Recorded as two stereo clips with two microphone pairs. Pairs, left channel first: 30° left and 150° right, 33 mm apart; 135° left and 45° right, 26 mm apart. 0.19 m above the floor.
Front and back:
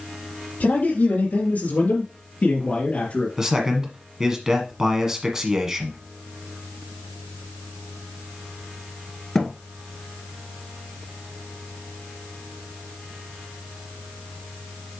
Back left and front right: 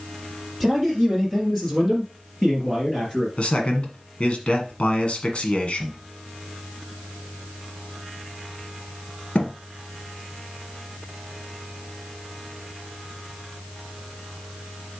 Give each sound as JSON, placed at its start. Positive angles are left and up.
{"t": 0.6, "sound": "a man speaking", "azimuth_deg": 60, "distance_m": 4.0}
{"t": 3.4, "sound": "a man speaking", "azimuth_deg": 145, "distance_m": 1.4}
{"t": 9.3, "sound": "a thud", "azimuth_deg": 100, "distance_m": 1.6}